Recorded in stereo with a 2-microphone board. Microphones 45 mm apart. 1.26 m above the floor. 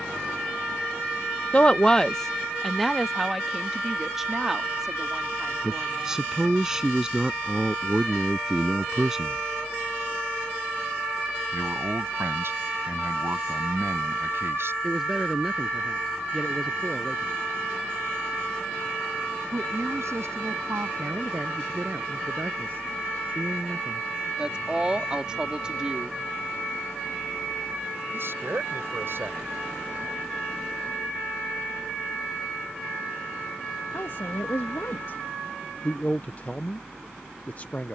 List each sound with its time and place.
1.5 s a woman speaking: 25° left (ahead or behind); by 6.3 s 15° right (ahead or behind)
5.6 s a man speaking: 10° right (ahead or behind)
11.5 s a man speaking: 60° right (ahead or behind)
14.8 s a man speaking: centre (ahead or behind)
19.5 s a woman speaking: 85° right
21.0 s a man speaking: 50° right (ahead or behind)
24.4 s a woman speaking: 20° right (ahead or behind)
28.1 s a man speaking: 60° right (ahead or behind)
33.9 s a woman speaking: 60° left (ahead or behind)
35.8 s a man speaking: 35° left (ahead or behind)